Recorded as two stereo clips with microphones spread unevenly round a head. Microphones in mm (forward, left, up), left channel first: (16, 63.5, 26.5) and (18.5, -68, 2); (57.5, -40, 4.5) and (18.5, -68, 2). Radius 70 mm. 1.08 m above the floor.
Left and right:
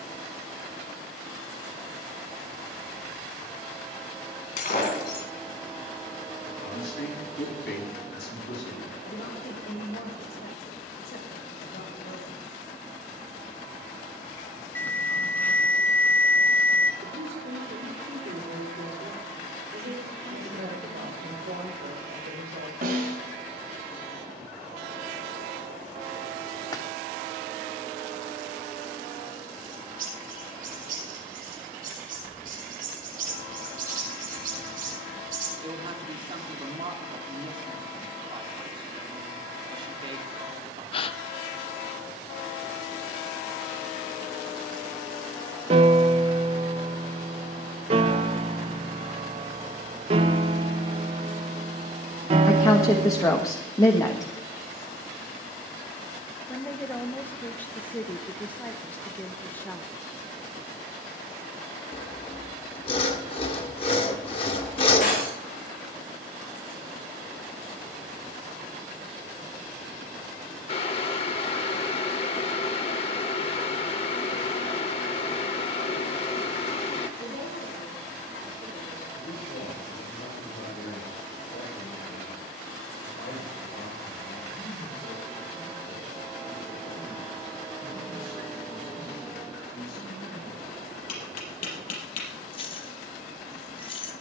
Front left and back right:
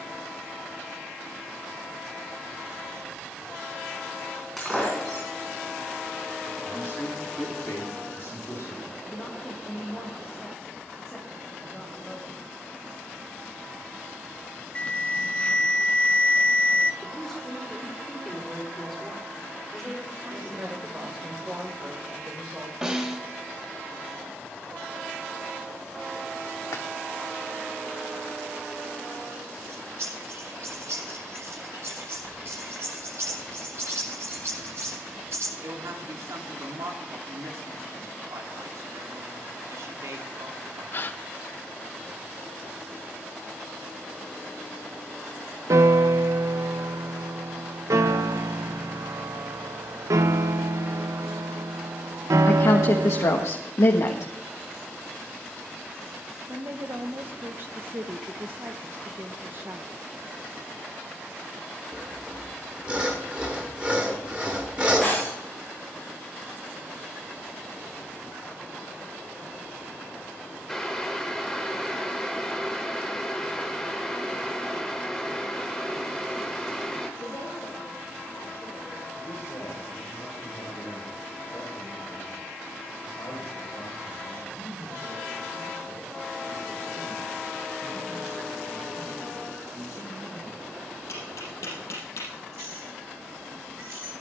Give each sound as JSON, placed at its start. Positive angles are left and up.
{"t": 4.6, "sound": "breaking glass", "azimuth_deg": 125, "distance_m": 3.0}
{"t": 6.6, "sound": "a man speaking", "azimuth_deg": 110, "distance_m": 7.5}
{"t": 9.1, "sound": "a woman speaking", "azimuth_deg": 125, "distance_m": 5.0}
{"t": 14.8, "sound": "an alarm", "azimuth_deg": 10, "distance_m": 1.2}
{"t": 17.0, "sound": "a woman speaking", "azimuth_deg": -55, "distance_m": 3.5}
{"t": 20.3, "sound": "a woman speaking", "azimuth_deg": -85, "distance_m": 3.0}
{"t": 22.8, "sound": "a snare drum", "azimuth_deg": -70, "distance_m": 4.5}
{"t": 26.7, "sound": "a splash", "azimuth_deg": 30, "distance_m": 1.3}
{"t": 29.5, "sound": "a bird", "azimuth_deg": -120, "distance_m": 7.5}
{"t": 35.6, "sound": "a woman speaking", "azimuth_deg": -145, "distance_m": 3.0}
{"t": 40.9, "sound": "a gasp", "azimuth_deg": 50, "distance_m": 0.5}
{"t": 45.7, "sound": "a piano", "azimuth_deg": -135, "distance_m": 0.6}
{"t": 52.5, "sound": "a woman speaking", "azimuth_deg": 25, "distance_m": 1.3}
{"t": 56.5, "sound": "a woman speaking", "azimuth_deg": 175, "distance_m": 1.1}
{"t": 61.9, "sound": "sawing", "azimuth_deg": 140, "distance_m": 1.3}
{"t": 65.0, "sound": "breaking glass", "azimuth_deg": 125, "distance_m": 4.0}
{"t": 70.7, "sound": "boiling", "azimuth_deg": 115, "distance_m": 1.0}
{"t": 77.2, "sound": "a woman speaking", "azimuth_deg": 105, "distance_m": 8.0}
{"t": 79.2, "sound": "a man speaking", "azimuth_deg": 80, "distance_m": 4.0}
{"t": 84.5, "sound": "a man speaking", "azimuth_deg": 105, "distance_m": 8.0}
{"t": 91.1, "sound": "tapping", "azimuth_deg": 75, "distance_m": 6.5}
{"t": 92.5, "sound": "keys jangling", "azimuth_deg": 145, "distance_m": 1.2}